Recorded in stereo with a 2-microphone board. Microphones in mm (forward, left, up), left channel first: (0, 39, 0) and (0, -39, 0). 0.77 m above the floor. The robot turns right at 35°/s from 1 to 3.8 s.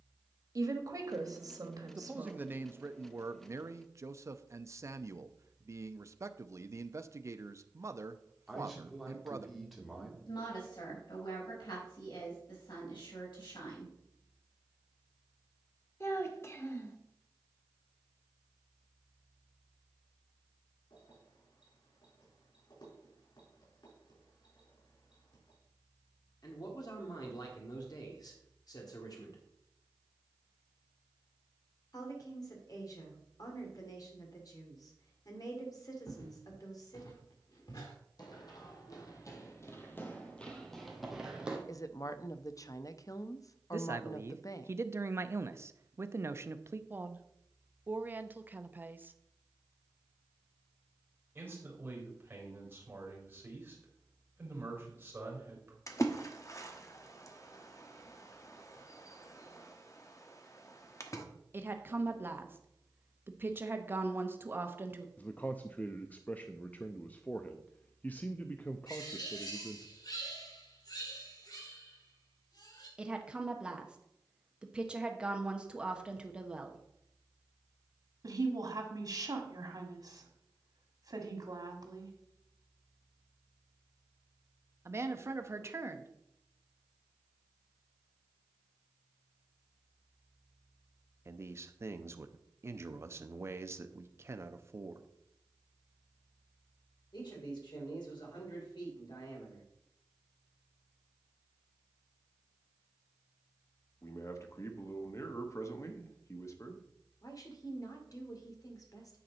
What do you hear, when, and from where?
0.6 s a woman speaking: 110° right, 1.3 m; by 2.4 s 60° right, 1.3 m
1.9 s a man speaking: 155° right, 0.5 m; by 9.5 s 90° right, 0.5 m
8.5 s a man speaking: centre (ahead or behind), 2.5 m
10.3 s a woman speaking: 80° left, 5 m
16.0 s a child speaking: 35° left (ahead or behind), 1.4 m
20.9 s keys jangling: 80° left, 4.5 m
26.4 s a man speaking: 55° left (ahead or behind), 1.5 m
31.9 s a woman speaking: 55° left (ahead or behind), 2.5 m
36.1 s footsteps: 75° left (ahead or behind), 4 m; by 37.9 s 65° left (ahead or behind), 3 m
38.2 s running footsteps: 65° left (ahead or behind), 2 m; by 41.6 s 10° right (ahead or behind), 1.9 m
41.7 s a woman speaking: 50° left (ahead or behind), 0.5 m
43.7 s a man speaking: 35° right (ahead or behind), 0.5 m
46.9 s a woman speaking: 25° right (ahead or behind), 0.6 m
51.4 s a man speaking: 25° right (ahead or behind), 3.5 m
55.9 s a splash: 45° left (ahead or behind), 1.0 m
61.5 s a woman speaking: 30° right (ahead or behind), 0.9 m
65.2 s a man speaking: 20° left (ahead or behind), 0.5 m
68.9 s a bird: 70° left (ahead or behind), 4 m
73.0 s a woman speaking: 15° right (ahead or behind), 1.0 m
78.2 s a woman speaking: 55° right (ahead or behind), 2.0 m
84.8 s a woman speaking: 40° right (ahead or behind), 0.8 m
91.2 s a man speaking: 35° right (ahead or behind), 0.7 m
97.1 s a man speaking: 75° left (ahead or behind), 3.5 m
104.0 s a man speaking: 40° left (ahead or behind), 1.1 m
107.2 s a woman speaking: 50° left (ahead or behind), 2.0 m